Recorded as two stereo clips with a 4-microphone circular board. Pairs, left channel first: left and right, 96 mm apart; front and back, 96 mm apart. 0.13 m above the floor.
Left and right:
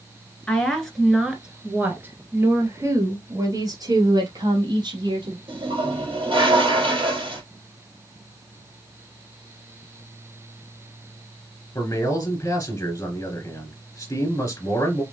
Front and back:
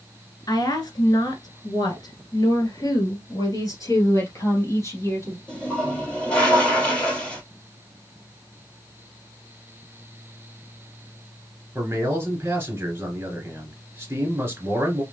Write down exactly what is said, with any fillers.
I ask not what nor who were these two who had come each year to For mails and passengers, on the other hand, steam must more and more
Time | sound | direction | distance
0.5 | a woman speaking | 15° left | 1.6 m
5.5 | a toilet flushing | 80° right | 3 m
11.8 | a man speaking | 125° left | 2.5 m